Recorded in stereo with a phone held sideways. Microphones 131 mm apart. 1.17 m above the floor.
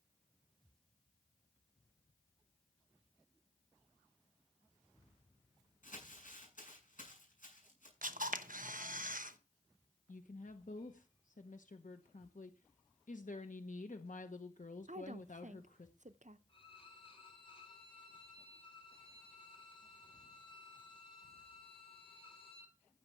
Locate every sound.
5.8 s crumpling: 80° left, 7.5 m
8.0 s a camera shutter: 85° right, 1.0 m
10.1 s a woman speaking: 70° left (ahead or behind), 1.0 m
14.9 s a woman speaking: 65° right (ahead or behind), 0.5 m
16.5 s a violin: 45° left (ahead or behind), 5.5 m